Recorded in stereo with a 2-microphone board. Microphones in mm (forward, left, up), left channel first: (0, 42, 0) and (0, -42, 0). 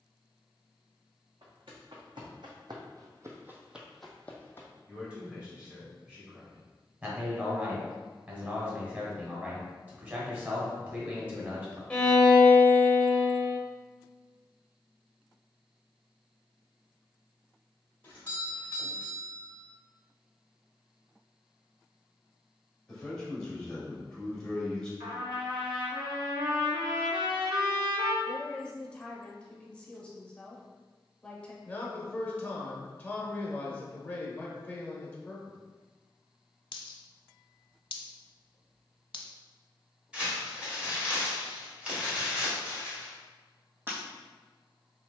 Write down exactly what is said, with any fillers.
"You are too hasty, sir," she cried. That made it alright, as it always makes everything alright, to project yourself completely into another's place. The Frenchman's resentment proved very useful. There is the tyrant who conceals himself, like tech. Now for the first time, Tom realized that the raid might fail in its purpose.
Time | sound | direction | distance
1.4 | footsteps | 80° right | 1.5 m
4.9 | a man speaking | 10° right (ahead or behind) | 1.7 m
7.0 | a man speaking | 20° right (ahead or behind) | 1.4 m
11.9 | a violin | 15° left (ahead or behind) | 0.8 m
18.0 | a doorbell | 25° left (ahead or behind) | 1.6 m
22.9 | a man speaking | 10° left (ahead or behind) | 1.5 m
25.0 | a trumpet | 75° right (ahead or behind) | 1.6 m
28.2 | a woman speaking | 15° left (ahead or behind) | 0.9 m
31.6 | a man speaking | 20° left (ahead or behind) | 0.8 m
36.7 | a dropped coin | 80° left | 0.5 m
40.1 | crumpling | 15° right (ahead or behind) | 1.4 m
43.9 | breaking glass | 25° right (ahead or behind) | 1.4 m